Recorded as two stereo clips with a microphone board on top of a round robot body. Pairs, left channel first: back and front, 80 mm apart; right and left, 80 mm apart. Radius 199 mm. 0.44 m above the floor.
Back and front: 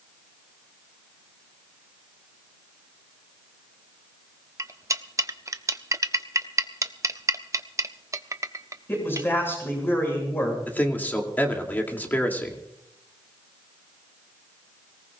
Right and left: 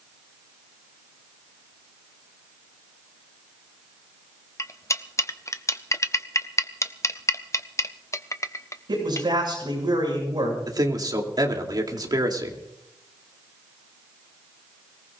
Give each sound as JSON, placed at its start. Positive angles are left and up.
{"t": 4.6, "sound": "cutlery clinking", "azimuth_deg": -45, "distance_m": 0.9}
{"t": 8.9, "sound": "a man speaking", "azimuth_deg": 120, "distance_m": 8.0}
{"t": 10.7, "sound": "a man speaking", "azimuth_deg": 115, "distance_m": 2.5}